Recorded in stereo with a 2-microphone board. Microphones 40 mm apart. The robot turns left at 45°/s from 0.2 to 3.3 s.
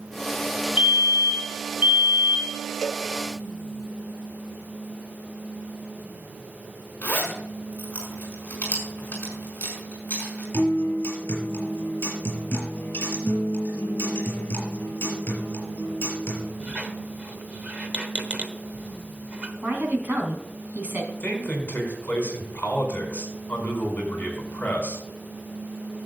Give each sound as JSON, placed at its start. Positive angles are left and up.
{"t": 0.8, "sound": "a fire alarm", "azimuth_deg": -60, "distance_m": 2.5}
{"t": 2.8, "sound": "a cowbell", "side_deg": 20, "distance_m": 1.1}
{"t": 7.0, "sound": "a zipper", "side_deg": 35, "distance_m": 5.0}
{"t": 10.5, "sound": "a guitar", "side_deg": 50, "distance_m": 5.0}
{"t": 16.6, "sound": "a squeak", "side_deg": -35, "distance_m": 1.1}
{"t": 19.6, "sound": "a woman speaking", "side_deg": -45, "distance_m": 3.0}
{"t": 21.2, "sound": "a man speaking", "side_deg": 40, "distance_m": 4.5}